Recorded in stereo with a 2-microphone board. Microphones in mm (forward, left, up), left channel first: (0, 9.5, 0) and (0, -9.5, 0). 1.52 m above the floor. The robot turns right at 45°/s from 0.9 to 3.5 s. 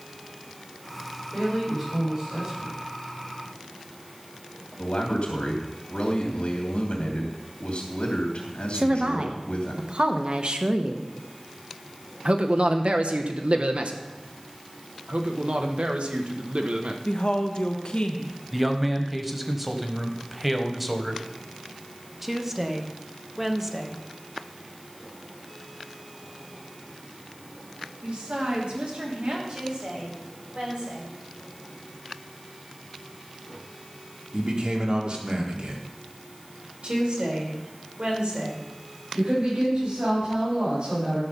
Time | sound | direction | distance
1.3 | a woman speaking | 160° left | 6.5 m
4.8 | a man speaking | 80° left | 2.5 m
8.7 | a woman speaking | 55° right (ahead or behind) | 0.9 m
12.2 | a man speaking | 80° right | 1.0 m
15.1 | a man speaking | 85° right | 1.3 m
17.1 | a woman speaking | 55° left (ahead or behind) | 1.5 m
18.5 | a man speaking | 5° right (ahead or behind) | 1.1 m
22.2 | a woman speaking | 15° right (ahead or behind) | 1.1 m
28.0 | a woman speaking | 85° right | 3 m
29.5 | a woman speaking | 65° right (ahead or behind) | 6 m
34.3 | a man speaking | 60° right (ahead or behind) | 2.0 m
36.8 | a woman speaking | 65° right (ahead or behind) | 3.5 m
39.1 | a woman speaking | 70° right (ahead or behind) | 6 m